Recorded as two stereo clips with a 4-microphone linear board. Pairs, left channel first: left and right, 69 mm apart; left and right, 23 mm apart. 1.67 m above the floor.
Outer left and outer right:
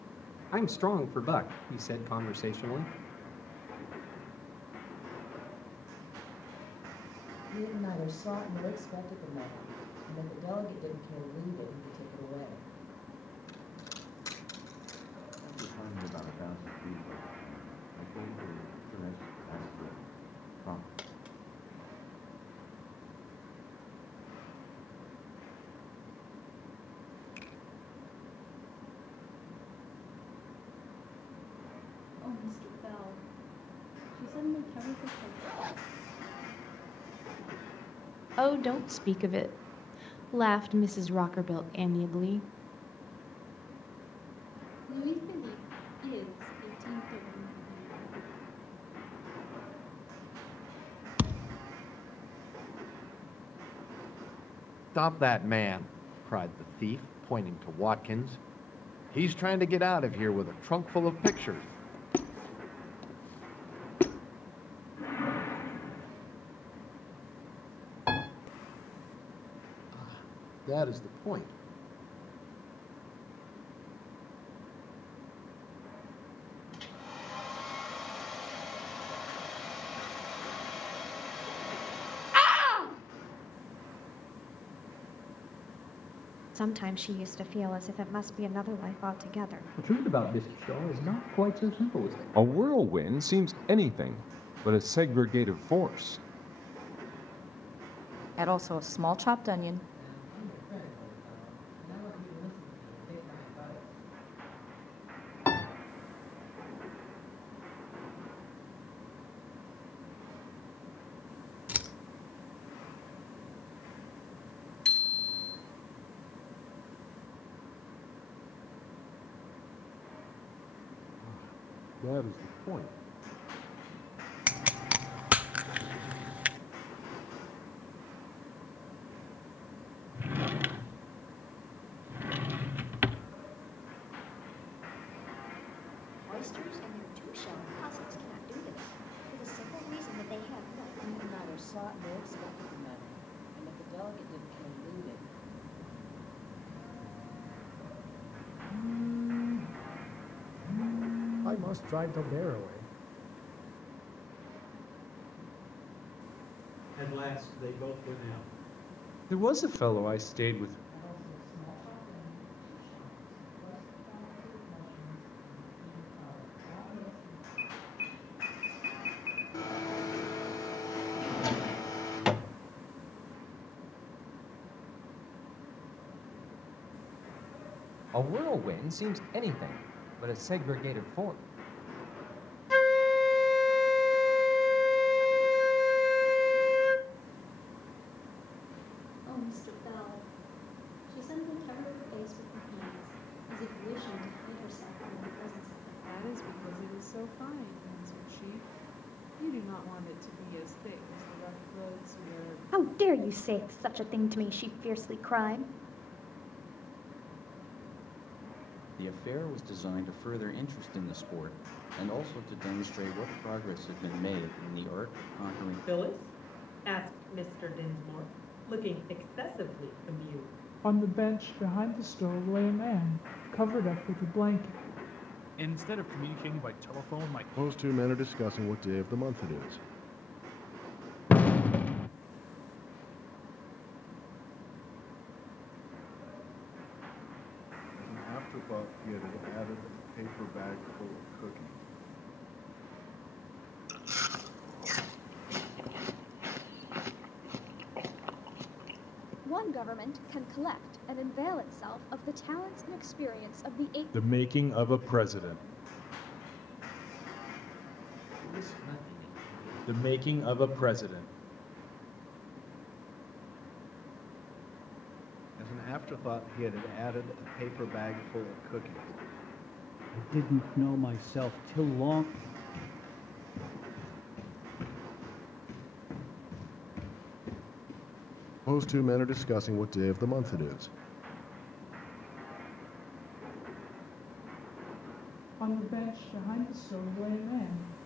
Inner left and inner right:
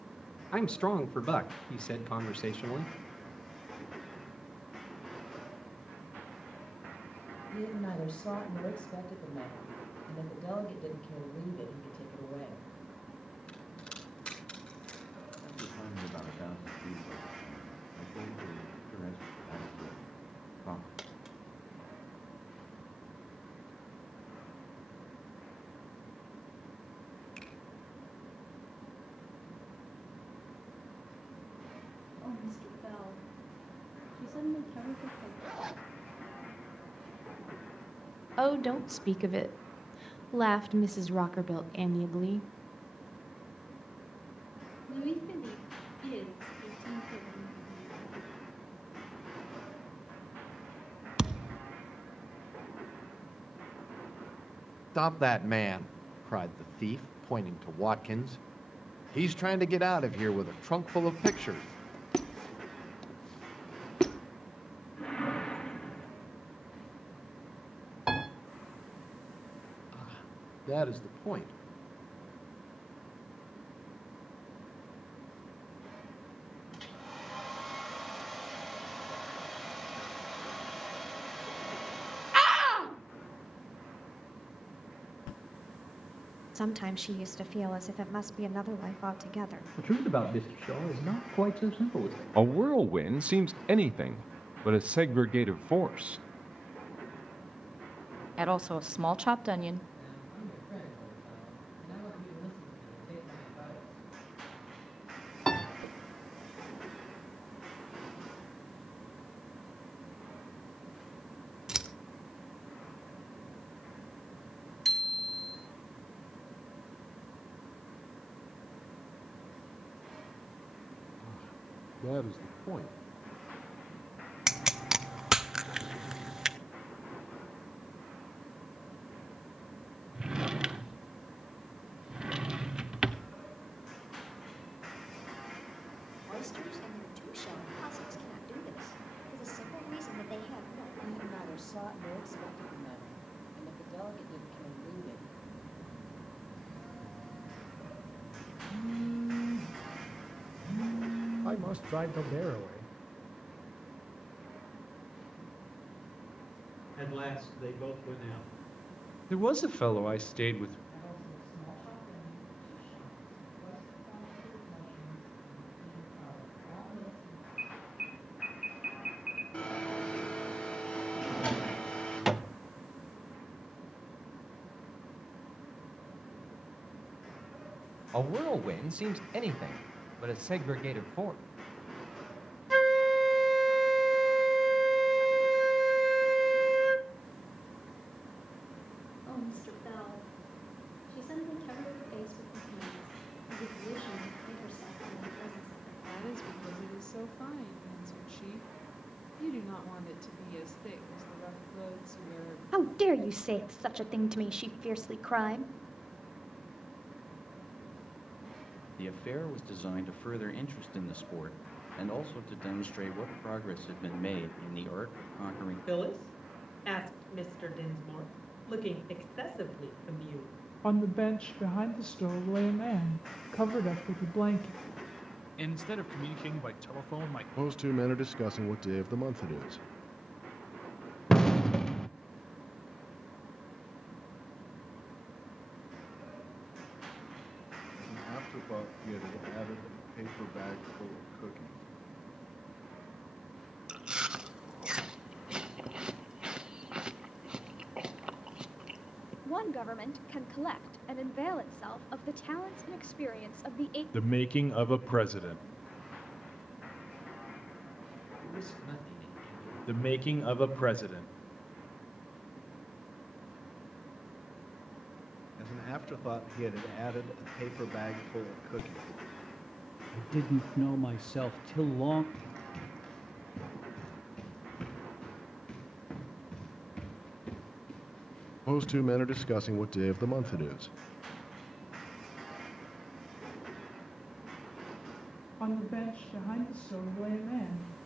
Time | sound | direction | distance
0.5 | a man speaking | 50° left (ahead or behind) | 1.9 m
7.5 | a woman speaking | 60° left (ahead or behind) | 8.5 m
13.5 | a crack | 55° left (ahead or behind) | 10 m
15.4 | a man speaking | 60° left (ahead or behind) | 3 m
21.0 | a dropped coin | 15° right (ahead or behind) | 3.5 m
27.4 | a finger snap | 30° left (ahead or behind) | 7 m
32.2 | a woman speaking | 5° right (ahead or behind) | 4 m
35.4 | a zipper | 25° right (ahead or behind) | 1.4 m
38.4 | a woman speaking | 5° left (ahead or behind) | 1.3 m
44.9 | a woman speaking | 70° left (ahead or behind) | 5 m
51.2 | a thud | 25° right (ahead or behind) | 1.1 m
55.0 | a man speaking | 20° left (ahead or behind) | 1.1 m
61.2 | a squeak | 25° left (ahead or behind) | 1.3 m
65.0 | a whoosh | 40° left (ahead or behind) | 3.5 m
68.1 | a piano | 25° right (ahead or behind) | 4 m
69.9 | a man speaking | 70° left (ahead or behind) | 1.7 m
76.7 | a hair dryer | 5° left (ahead or behind) | 4.5 m
82.3 | a scream | 15° right (ahead or behind) | 3.5 m
86.5 | a woman speaking | 15° right (ahead or behind) | 1.5 m
89.8 | a man speaking | 60° left (ahead or behind) | 1.9 m
92.3 | a man speaking | 65° right (ahead or behind) | 0.5 m
98.4 | a woman speaking | 45° right (ahead or behind) | 0.9 m
100.0 | a man speaking | 25° left (ahead or behind) | 9.5 m
105.5 | a piano | 35° left (ahead or behind) | 2.5 m
111.7 | scissors | 25° right (ahead or behind) | 1.7 m
114.8 | a bicycle bell | 15° left (ahead or behind) | 9 m
121.2 | a man speaking | 40° left (ahead or behind) | 0.8 m
124.5 | a pop | 20° right (ahead or behind) | 0.7 m
130.2 | a drawer | 30° right (ahead or behind) | 1.0 m
136.3 | a woman speaking | 15° left (ahead or behind) | 4.5 m
141.0 | a woman speaking | 15° left (ahead or behind) | 3.5 m
145.4 | a phone buzzing | 30° left (ahead or behind) | 3 m
151.4 | a man speaking | 55° right (ahead or behind) | 0.9 m
157.0 | a man speaking | 50° left (ahead or behind) | 6 m
159.3 | a man speaking | 55° left (ahead or behind) | 1.2 m
160.9 | a woman speaking | 75° left (ahead or behind) | 7 m
167.6 | an alarm | 30° right (ahead or behind) | 3.5 m
169.5 | a blender | 60° left (ahead or behind) | 6 m
171.2 | a drawer | 10° right (ahead or behind) | 0.8 m
178.1 | a man speaking | 55° right (ahead or behind) | 1.3 m
182.7 | a flute | centre (ahead or behind) | 1.4 m
189.3 | a woman speaking | 80° left | 5 m
196.1 | a woman speaking | 35° left (ahead or behind) | 3 m
202.7 | a woman speaking | 30° right (ahead or behind) | 1.7 m
209.0 | a man speaking | 75° left (ahead or behind) | 1.6 m
215.9 | a woman speaking | 30° left (ahead or behind) | 6.5 m
220.8 | a woman speaking | 45° left (ahead or behind) | 1.1 m
225.6 | a man speaking | 35° left (ahead or behind) | 1.2 m
227.6 | a man speaking | 25° right (ahead or behind) | 0.5 m
231.3 | an explosion | 25° left (ahead or behind) | 0.6 m
238.0 | a man speaking | 40° left (ahead or behind) | 2 m
243.9 | chewing | 40° right (ahead or behind) | 1.1 m
249.4 | a woman speaking | 65° left (ahead or behind) | 1.1 m
254.1 | a man speaking | 60° left (ahead or behind) | 0.9 m
258.4 | a man speaking | 45° left (ahead or behind) | 7.5 m
259.9 | a man speaking | 80° left | 1.8 m
265.6 | a man speaking | 20° left (ahead or behind) | 1.3 m
270.1 | a man speaking | 35° left (ahead or behind) | 0.8 m
272.3 | running footsteps | 30° left (ahead or behind) | 5.5 m
278.7 | a man speaking | 50° left (ahead or behind) | 0.7 m
285.6 | a woman speaking | 85° left | 3.5 m